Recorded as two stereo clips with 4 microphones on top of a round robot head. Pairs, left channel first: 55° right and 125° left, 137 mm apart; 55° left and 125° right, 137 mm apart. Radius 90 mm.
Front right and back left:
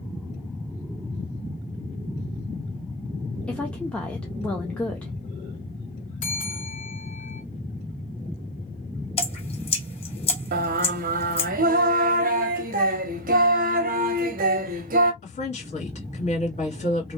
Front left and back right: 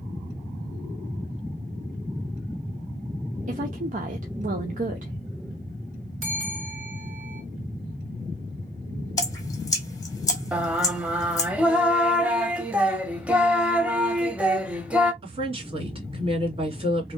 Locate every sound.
3.5 s a woman speaking: 135° right, 0.6 m
6.2 s a bell: 85° right, 1.1 m
9.2 s dripping: 10° right, 1.3 m
10.5 s singing: 150° left, 0.6 m
15.2 s a woman speaking: 80° right, 2.5 m